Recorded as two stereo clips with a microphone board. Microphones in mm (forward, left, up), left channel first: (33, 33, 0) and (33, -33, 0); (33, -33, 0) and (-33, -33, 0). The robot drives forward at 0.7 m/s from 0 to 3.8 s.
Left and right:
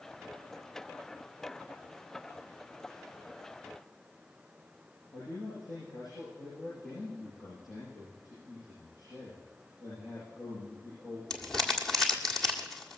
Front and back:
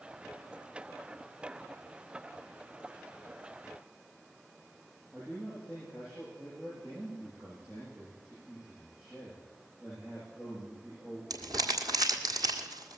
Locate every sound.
5.1 s a man speaking: 110° left, 9 m
11.3 s crumpling: 175° left, 1.7 m